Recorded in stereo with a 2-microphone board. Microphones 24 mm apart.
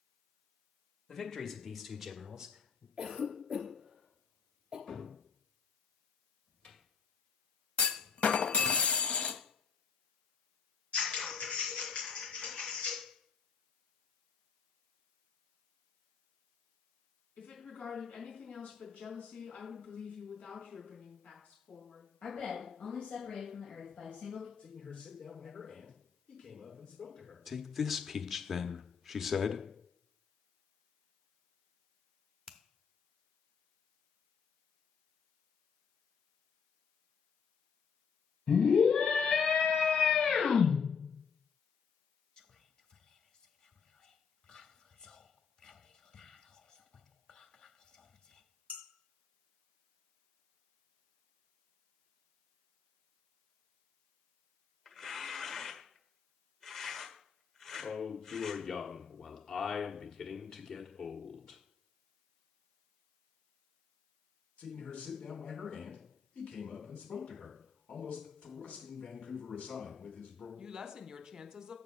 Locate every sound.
1.1 s a man speaking: 25° left (ahead or behind), 1.8 m; by 2.9 s 35° right (ahead or behind), 1.6 m
3.0 s a cough: 30° right (ahead or behind), 2.5 m
4.9 s a cupboard door: 45° left (ahead or behind), 2.5 m
7.8 s a clunk: 65° left (ahead or behind), 0.7 m
10.9 s scissors: 65° left (ahead or behind), 4 m
17.4 s a woman speaking: 75° left (ahead or behind), 4 m
22.2 s a woman speaking: 60° left (ahead or behind), 3 m
24.6 s a man speaking: 50° left (ahead or behind), 6 m
27.5 s a man speaking: 5° right (ahead or behind), 0.8 m
32.5 s a finger snap: 20° left (ahead or behind), 0.9 m
38.5 s a scream: 50° left (ahead or behind), 3 m
42.4 s whispering: 35° left (ahead or behind), 1.2 m
48.7 s dishes clattering: 75° left (ahead or behind), 3 m
54.9 s tearing paper: 15° left (ahead or behind), 1.5 m
57.8 s a man speaking: 30° left (ahead or behind), 1.7 m
64.6 s a man speaking: 75° left (ahead or behind), 3 m
70.6 s a woman speaking: 35° right (ahead or behind), 0.9 m